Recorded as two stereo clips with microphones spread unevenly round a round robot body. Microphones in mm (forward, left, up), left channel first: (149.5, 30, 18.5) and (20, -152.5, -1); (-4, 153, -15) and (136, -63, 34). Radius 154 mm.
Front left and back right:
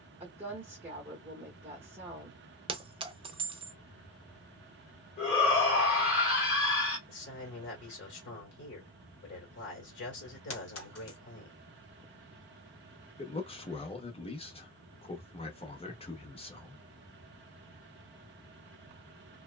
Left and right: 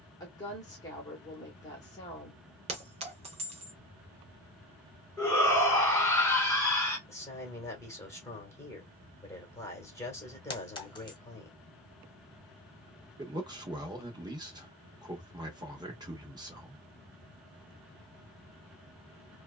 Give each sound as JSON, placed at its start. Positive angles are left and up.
{"t": 0.2, "sound": "a woman speaking", "azimuth_deg": 165, "distance_m": 0.9}
{"t": 2.7, "sound": "a clink", "azimuth_deg": -120, "distance_m": 0.5}
{"t": 5.2, "sound": "a shout", "azimuth_deg": 75, "distance_m": 1.6}
{"t": 7.1, "sound": "a man speaking", "azimuth_deg": 60, "distance_m": 1.4}
{"t": 10.5, "sound": "a clink", "azimuth_deg": 55, "distance_m": 1.3}
{"t": 13.2, "sound": "a man speaking", "azimuth_deg": 20, "distance_m": 0.9}